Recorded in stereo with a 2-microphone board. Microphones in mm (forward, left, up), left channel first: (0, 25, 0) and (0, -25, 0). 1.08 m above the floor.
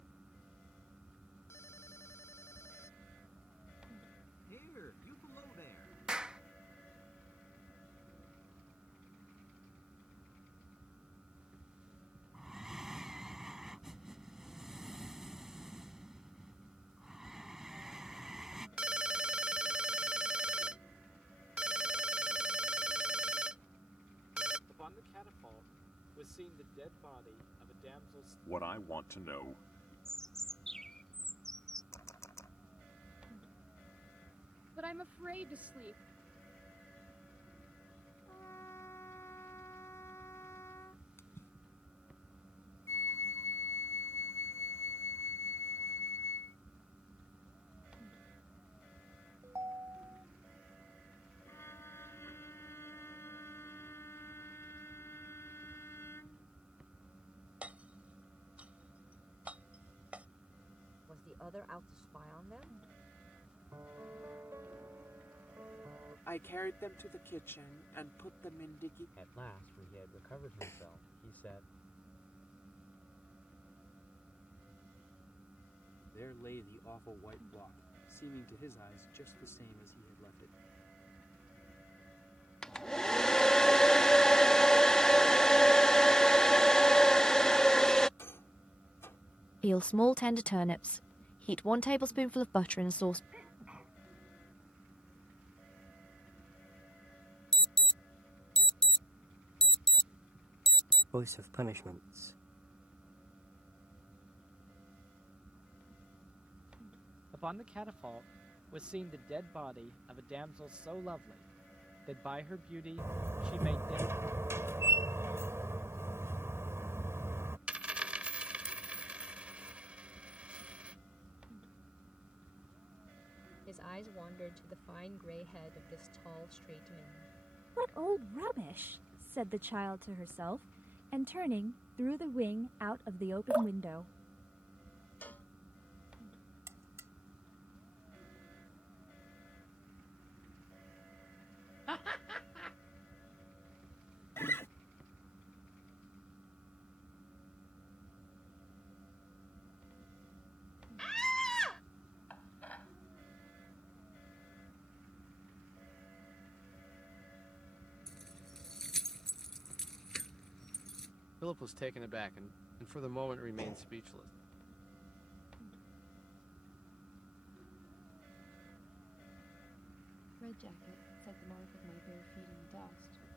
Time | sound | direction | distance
1.5 | a ringtone | 70° left (ahead or behind) | ?
4.5 | a man speaking | 50° left (ahead or behind) | ?
6.1 | a clap | 15° right (ahead or behind) | ?
12.3 | breathing | 15° right (ahead or behind) | ?
18.8 | a ringtone | 15° right (ahead or behind) | ?
24.7 | a man speaking | 5° right (ahead or behind) | ?
28.5 | a man speaking | 70° left (ahead or behind) | ?
30.1 | a bird | 15° left (ahead or behind) | ?
31.9 | a camera shutter | 85° left | ?
34.8 | a woman speaking | 35° right (ahead or behind) | ?
38.3 | a trumpet | 65° left (ahead or behind) | ?
41.2 | a splash | 55° left (ahead or behind) | ?
42.9 | a flute | 75° left (ahead or behind) | ?
49.4 | a ringtone | 85° right | ?
51.5 | a violin | 65° left (ahead or behind) | ?
57.6 | hammering | 25° right (ahead or behind) | ?
61.1 | a woman speaking | 20° right (ahead or behind) | ?
63.7 | a piano | 75° right (ahead or behind) | ?
66.3 | a woman speaking | 60° left (ahead or behind) | ?
69.2 | a man speaking | 30° left (ahead or behind) | ?
70.6 | a snare drum | 75° left (ahead or behind) | ?
76.1 | a man speaking | 70° left (ahead or behind) | ?
82.6 | a hair dryer | 10° left (ahead or behind) | ?
88.2 | a rattle | 60° left (ahead or behind) | ?
89.6 | a woman speaking | 25° left (ahead or behind) | ?
93.3 | a sneeze | 25° right (ahead or behind) | ?
97.5 | an alarm | 10° left (ahead or behind) | ?
101.1 | a man speaking | 75° right (ahead or behind) | ?
107.3 | a man speaking | 25° right (ahead or behind) | ?
113.0 | a door slam | 65° right (ahead or behind) | ?
117.7 | a dropped coin | 30° right (ahead or behind) | ?
123.7 | a woman speaking | 10° left (ahead or behind) | ?
127.8 | a woman speaking | 45° right (ahead or behind) | ?
133.5 | dripping | 25° right (ahead or behind) | ?
135.2 | a cowbell | 35° left (ahead or behind) | ?
136.7 | a buzzer | 70° right (ahead or behind) | ?
141.9 | laughter | 15° left (ahead or behind) | ?
144.4 | a guitar | 60° left (ahead or behind) | ?
151.0 | a scream | 10° left (ahead or behind) | ?
152.3 | dishes clattering | 30° left (ahead or behind) | ?
158.1 | keys jangling | 5° left (ahead or behind) | ?
161.4 | a man speaking | 20° right (ahead or behind) | ?
163.6 | a gunshot | 75° left (ahead or behind) | ?
170.4 | a woman speaking | 25° left (ahead or behind) | ?